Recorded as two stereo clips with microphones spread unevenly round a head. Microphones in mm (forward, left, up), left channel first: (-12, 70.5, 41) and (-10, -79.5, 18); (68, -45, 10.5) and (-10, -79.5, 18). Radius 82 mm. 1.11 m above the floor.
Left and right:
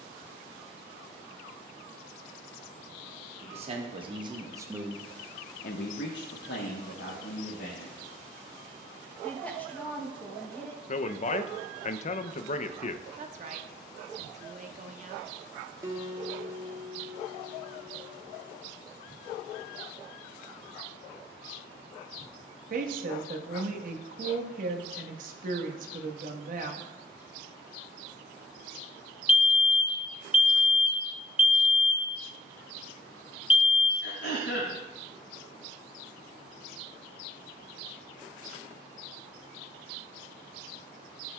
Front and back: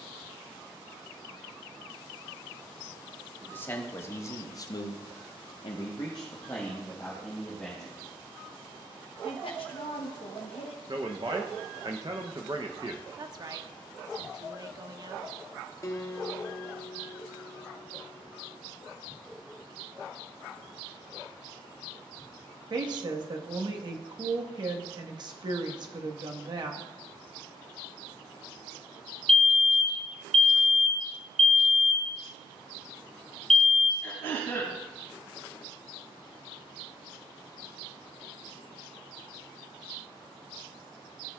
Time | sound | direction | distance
3.4 | a man speaking | 40° right | 1.9 m
9.2 | a woman speaking | 10° left | 0.9 m
10.9 | a man speaking | 135° left | 0.5 m
13.2 | a woman speaking | 120° right | 1.1 m
15.8 | a guitar | 15° right | 0.7 m
22.7 | a woman speaking | 120° right | 1.3 m
29.3 | a fire alarm | 90° left | 1.0 m
34.0 | throat clearing | 90° left | 4.5 m